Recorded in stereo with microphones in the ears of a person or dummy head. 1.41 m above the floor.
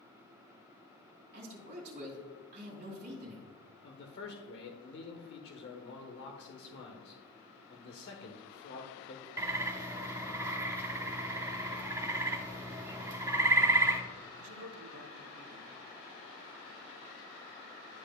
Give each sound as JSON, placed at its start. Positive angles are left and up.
{"t": 1.3, "sound": "a man speaking", "side_deg": -45, "distance_m": 2.5}
{"t": 3.8, "sound": "a man speaking", "side_deg": 65, "distance_m": 1.0}
{"t": 9.4, "sound": "a bird", "side_deg": -10, "distance_m": 0.8}
{"t": 14.4, "sound": "a man speaking", "side_deg": -85, "distance_m": 0.8}